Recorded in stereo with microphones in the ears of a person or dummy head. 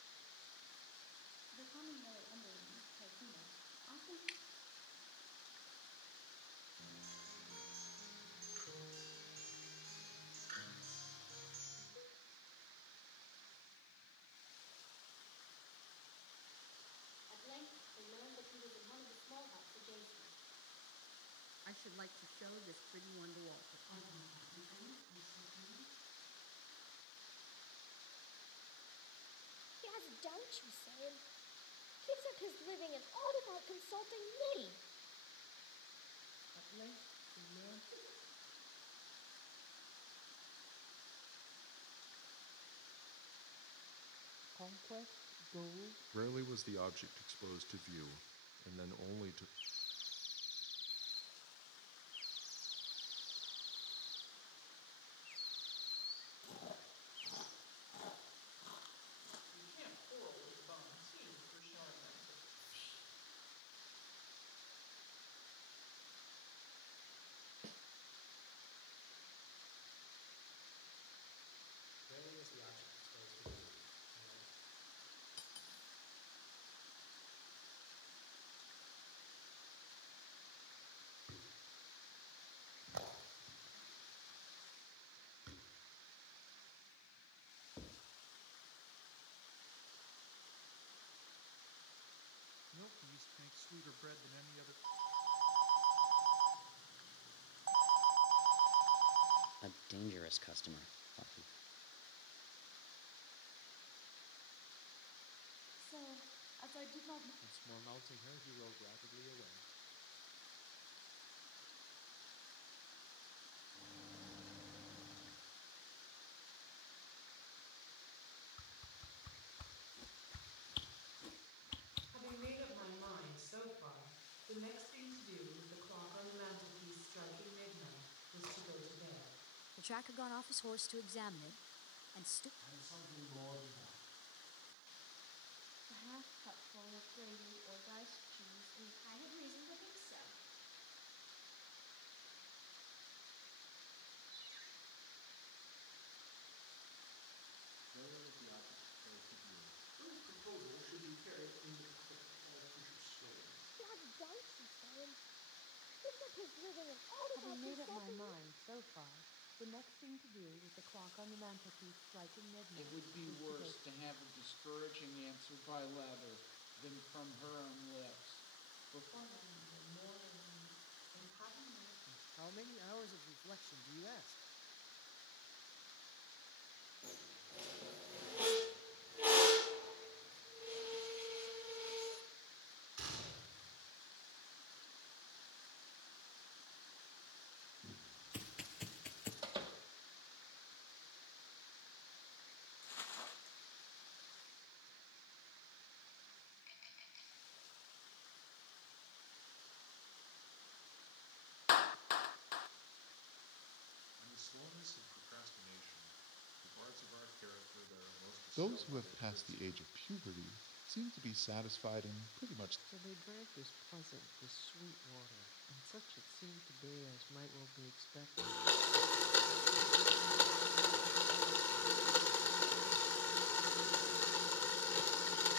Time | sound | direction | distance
1.5 | a woman speaking | 5° right (ahead or behind) | 3.5 m
4.3 | dripping | 5° right (ahead or behind) | 0.8 m
6.8 | a guitar | 45° right (ahead or behind) | 6.5 m
11.9 | a cowbell | 85° left | 5 m
17.3 | a woman speaking | 25° left (ahead or behind) | 7 m
21.6 | a woman speaking | 60° right (ahead or behind) | 0.8 m
23.9 | a woman speaking | 65° right (ahead or behind) | 9 m
29.8 | a woman speaking | 25° left (ahead or behind) | 1.4 m
36.5 | a woman speaking | 60° left (ahead or behind) | 2 m
37.9 | a giggle | 70° right (ahead or behind) | 2.5 m
44.5 | a woman speaking | 20° right (ahead or behind) | 0.7 m
46.1 | a man speaking | 65° right (ahead or behind) | 0.6 m
49.6 | a bird | 5° left (ahead or behind) | 4.5 m
56.4 | chewing | 50° left (ahead or behind) | 2.5 m
59.5 | a woman speaking | 75° left (ahead or behind) | 7.5 m
62.6 | whispering | 75° left (ahead or behind) | 6 m
67.6 | a snare drum | 45° right (ahead or behind) | 0.8 m
72.1 | a man speaking | 85° left | 5 m
73.5 | a thud | 30° right (ahead or behind) | 1.4 m
75.4 | cutlery clinking | 15° left (ahead or behind) | 0.6 m
81.3 | a thud | 75° right (ahead or behind) | 3.5 m
87.8 | a thud | 5° left (ahead or behind) | 1.0 m
92.7 | a man speaking | 55° right (ahead or behind) | 1.2 m
94.8 | a phone ringing | 40° right (ahead or behind) | 0.6 m
99.6 | a man speaking | 40° left (ahead or behind) | 0.6 m
105.8 | a woman speaking | 5° left (ahead or behind) | 3 m
107.4 | a man speaking | 50° left (ahead or behind) | 1.1 m
113.8 | a microwave | 5° right (ahead or behind) | 2.0 m
118.6 | a whoosh | 20° left (ahead or behind) | 1.1 m
122.1 | a woman speaking | 60° right (ahead or behind) | 7 m
128.4 | a crack | 80° right | 8.5 m
129.8 | a woman speaking | 60° left (ahead or behind) | 0.7 m
132.6 | a man speaking | 15° right (ahead or behind) | 9.5 m
135.9 | a woman speaking | 25° right (ahead or behind) | 3 m
139.0 | a woman speaking | 70° right (ahead or behind) | 4 m
144.3 | a ringtone | 85° right | 10 m
147.9 | a man speaking | 80° right | 2.5 m
150.0 | a man speaking | 75° right (ahead or behind) | 5.5 m
153.8 | a woman speaking | 20° left (ahead or behind) | 0.6 m
157.3 | a woman speaking | 20° right (ahead or behind) | 1.0 m
162.8 | a woman speaking | 30° left (ahead or behind) | 2.5 m
169.1 | a woman speaking | 70° left (ahead or behind) | 6 m
172.1 | a man speaking | 50° left (ahead or behind) | 1.0 m
177.0 | a squeak | 10° right (ahead or behind) | 7.5 m
183.0 | a gunshot | 85° right | 5.5 m
187.8 | footsteps | 20° right (ahead or behind) | 2.5 m
189.4 | a door slam | 25° right (ahead or behind) | 2.5 m
192.8 | crumpling | 15° left (ahead or behind) | 1.2 m
196.7 | tapping | 15° left (ahead or behind) | 9 m
201.7 | a clap | 45° left (ahead or behind) | 0.8 m
204.2 | a man speaking | 85° right | 2.5 m
208.6 | a man speaking | 35° right (ahead or behind) | 0.7 m
212.9 | a woman speaking | 5° left (ahead or behind) | 0.7 m
218.4 | a blender | 10° left (ahead or behind) | 2.5 m